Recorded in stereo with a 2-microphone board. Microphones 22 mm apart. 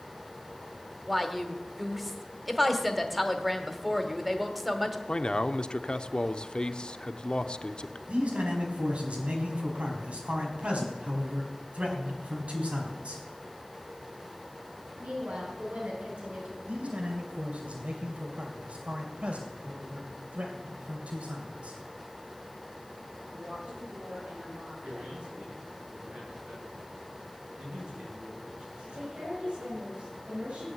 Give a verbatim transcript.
Why, you goose. If I send a telegram before you, they won't so much... By now, Mister Caswell's face had lost its... These dynamic forces making for progress are at present, however, threatened from two sides. Meanwhile, the women continue to... These dynamic forces making for progress are at present, however, threatened from two sides. War to war and unlawful. Take care of these embers. The merchant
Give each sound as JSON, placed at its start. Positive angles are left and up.
{"t": 1.1, "sound": "a woman speaking", "side_deg": 0, "distance_m": 1.7}
{"t": 5.1, "sound": "a man speaking", "side_deg": 40, "distance_m": 0.8}
{"t": 8.1, "sound": "a man speaking", "side_deg": -65, "distance_m": 4.5}
{"t": 15.0, "sound": "a woman speaking", "side_deg": -75, "distance_m": 4.0}
{"t": 16.7, "sound": "a man speaking", "side_deg": -65, "distance_m": 2.5}
{"t": 23.3, "sound": "a woman speaking", "side_deg": -75, "distance_m": 10.0}
{"t": 24.8, "sound": "a man speaking", "side_deg": -75, "distance_m": 10.0}
{"t": 28.8, "sound": "a woman speaking", "side_deg": -65, "distance_m": 7.5}